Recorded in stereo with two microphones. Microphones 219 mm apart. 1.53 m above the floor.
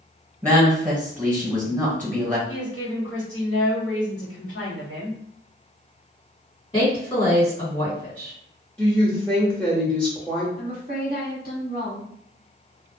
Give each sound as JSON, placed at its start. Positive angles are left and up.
{"t": 0.4, "sound": "a woman speaking", "side_deg": -10, "distance_m": 0.8}
{"t": 2.5, "sound": "a woman speaking", "side_deg": 85, "distance_m": 1.1}
{"t": 6.7, "sound": "a woman speaking", "side_deg": 25, "distance_m": 1.6}
{"t": 8.8, "sound": "a woman speaking", "side_deg": 5, "distance_m": 0.7}
{"t": 10.6, "sound": "a woman speaking", "side_deg": -45, "distance_m": 1.3}